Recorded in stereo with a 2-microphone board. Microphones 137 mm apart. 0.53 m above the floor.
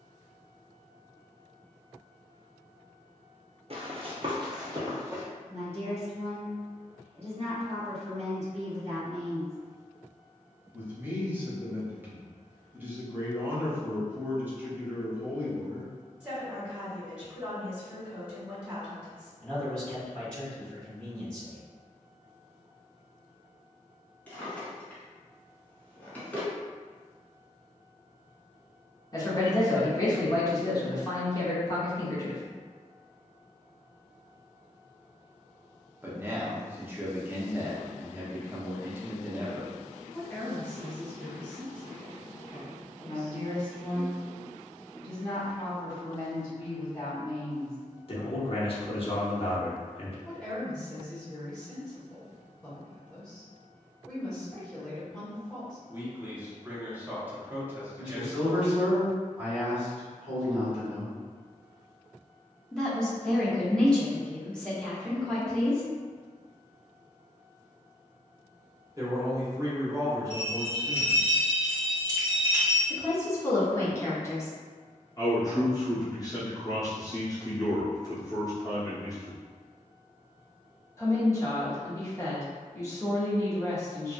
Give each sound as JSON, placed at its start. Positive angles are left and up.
{"t": 3.7, "sound": "running footsteps", "side_deg": -45, "distance_m": 0.7}
{"t": 5.5, "sound": "a woman speaking", "side_deg": -50, "distance_m": 1.8}
{"t": 10.7, "sound": "a man speaking", "side_deg": -15, "distance_m": 0.8}
{"t": 16.2, "sound": "a woman speaking", "side_deg": -10, "distance_m": 1.9}
{"t": 19.4, "sound": "a man speaking", "side_deg": 5, "distance_m": 1.7}
{"t": 24.3, "sound": "a drawer", "side_deg": 10, "distance_m": 1.3}
{"t": 29.1, "sound": "a man speaking", "side_deg": 25, "distance_m": 0.9}
{"t": 36.0, "sound": "a man speaking", "side_deg": -15, "distance_m": 0.6}
{"t": 40.1, "sound": "a woman speaking", "side_deg": 15, "distance_m": 1.1}
{"t": 43.0, "sound": "a woman speaking", "side_deg": 30, "distance_m": 1.7}
{"t": 48.1, "sound": "a man speaking", "side_deg": 45, "distance_m": 0.8}
{"t": 50.2, "sound": "a woman speaking", "side_deg": 5, "distance_m": 1.5}
{"t": 55.9, "sound": "a man speaking", "side_deg": -15, "distance_m": 0.9}
{"t": 58.0, "sound": "a man speaking", "side_deg": -10, "distance_m": 1.9}
{"t": 62.7, "sound": "a woman speaking", "side_deg": 5, "distance_m": 0.8}
{"t": 69.0, "sound": "a man speaking", "side_deg": -25, "distance_m": 1.0}
{"t": 70.3, "sound": "a bell", "side_deg": -25, "distance_m": 1.9}
{"t": 72.9, "sound": "a woman speaking", "side_deg": 20, "distance_m": 0.9}
{"t": 75.2, "sound": "a man speaking", "side_deg": 25, "distance_m": 1.0}
{"t": 81.0, "sound": "a woman speaking", "side_deg": 20, "distance_m": 0.9}